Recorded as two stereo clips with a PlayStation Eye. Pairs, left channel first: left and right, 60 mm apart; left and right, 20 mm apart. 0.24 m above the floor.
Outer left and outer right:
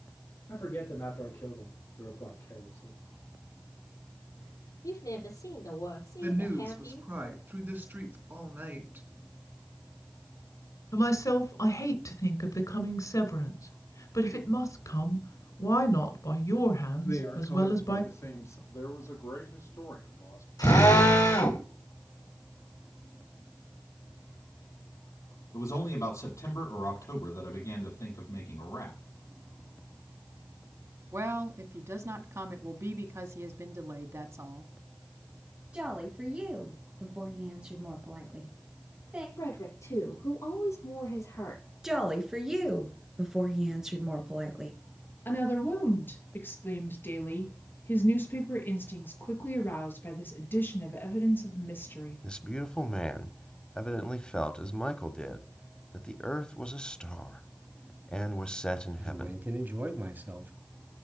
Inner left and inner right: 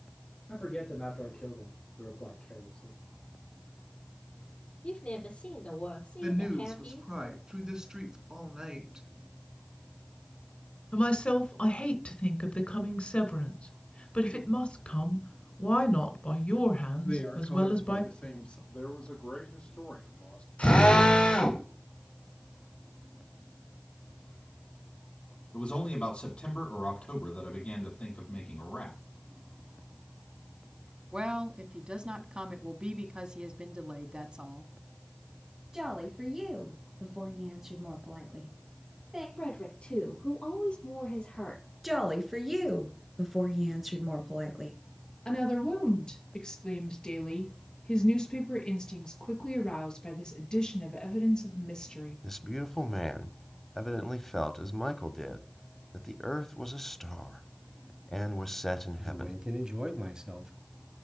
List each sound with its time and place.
0.5 s a man speaking: 45° left (ahead or behind), 4.5 m
4.8 s a woman speaking: 65° left (ahead or behind), 7 m
6.2 s a woman speaking: 35° right (ahead or behind), 3 m
10.9 s a woman speaking: 60° left (ahead or behind), 2.5 m
17.0 s a woman speaking: 50° left (ahead or behind), 3.5 m
18.7 s a man speaking: 50° left (ahead or behind), 7.5 m
20.6 s a drill: 75° left (ahead or behind), 6.5 m
25.5 s a man speaking: 55° left (ahead or behind), 8 m
31.1 s a woman speaking: 50° right (ahead or behind), 1.4 m
35.7 s a woman speaking: 20° right (ahead or behind), 2 m
39.4 s a woman speaking: 55° left (ahead or behind), 6.5 m
41.8 s a woman speaking: 10° right (ahead or behind), 3 m
45.2 s a woman speaking: 35° left (ahead or behind), 5.5 m
52.2 s a man speaking: 15° left (ahead or behind), 0.9 m
59.0 s a man speaking: 30° right (ahead or behind), 1.1 m